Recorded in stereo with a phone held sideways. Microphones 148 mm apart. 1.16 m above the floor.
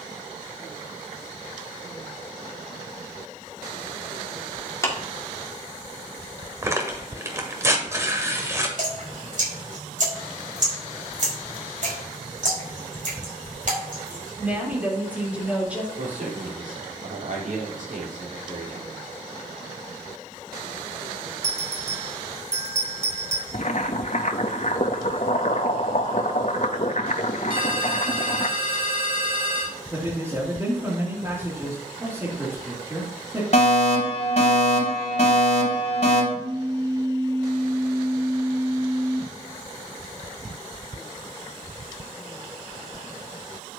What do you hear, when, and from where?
4.8 s a clap: 20° left (ahead or behind), 2 m
6.6 s tearing paper: 20° right (ahead or behind), 1.5 m
8.8 s dripping: 60° right (ahead or behind), 4.5 m
14.4 s a woman speaking: 10° right (ahead or behind), 3.5 m
16.0 s a man speaking: 65° right (ahead or behind), 3.5 m
21.4 s a bell: 20° right (ahead or behind), 2.5 m
23.5 s boiling: 55° left (ahead or behind), 0.8 m
27.5 s a ringtone: 40° right (ahead or behind), 3 m
29.9 s a man speaking: 20° right (ahead or behind), 2.5 m
33.5 s a fire alarm: 50° left (ahead or behind), 4 m
36.3 s a phone buzzing: 35° right (ahead or behind), 2.5 m